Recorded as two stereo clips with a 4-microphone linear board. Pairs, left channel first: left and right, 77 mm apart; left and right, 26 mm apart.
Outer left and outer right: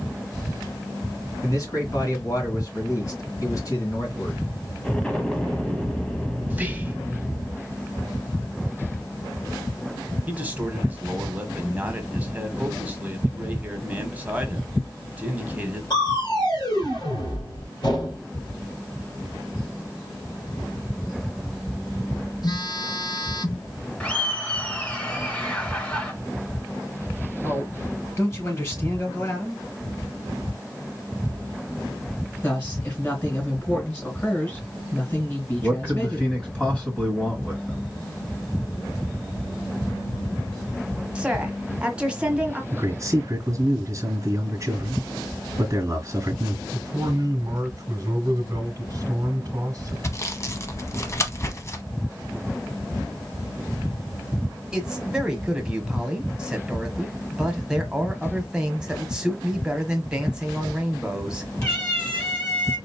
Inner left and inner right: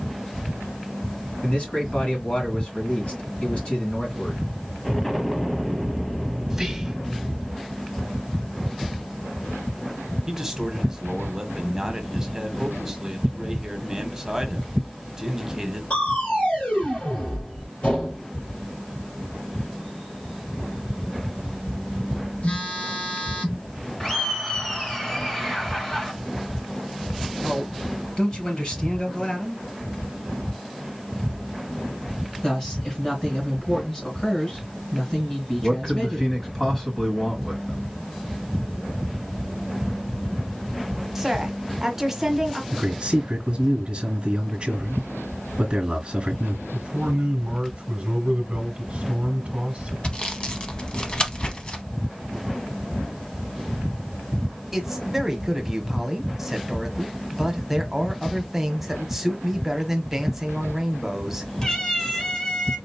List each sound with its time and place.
1.4 s a man speaking: 50° left (ahead or behind), 2.5 m
4.8 s an explosion: 10° left (ahead or behind), 0.9 m
6.5 s whispering: 20° right (ahead or behind), 1.2 m
10.3 s a man speaking: 20° right (ahead or behind), 1.1 m
15.9 s crushing: 60° left (ahead or behind), 3 m
22.4 s a phone buzzing: 55° left (ahead or behind), 1.6 m
24.0 s laughter: 15° left (ahead or behind), 1.9 m
27.4 s a man speaking: 35° left (ahead or behind), 3.5 m
32.4 s a woman speaking: 30° left (ahead or behind), 3 m
35.6 s a man speaking: 15° left (ahead or behind), 1.5 m
41.1 s a woman speaking: 15° right (ahead or behind), 1.0 m
42.7 s a man speaking: 35° right (ahead or behind), 1.4 m
46.7 s a man speaking: 40° right (ahead or behind), 1.4 m
50.0 s sawing: 40° left (ahead or behind), 0.8 m
54.7 s a man speaking: 10° right (ahead or behind), 1.0 m
61.6 s a cat meowing: 35° left (ahead or behind), 2.5 m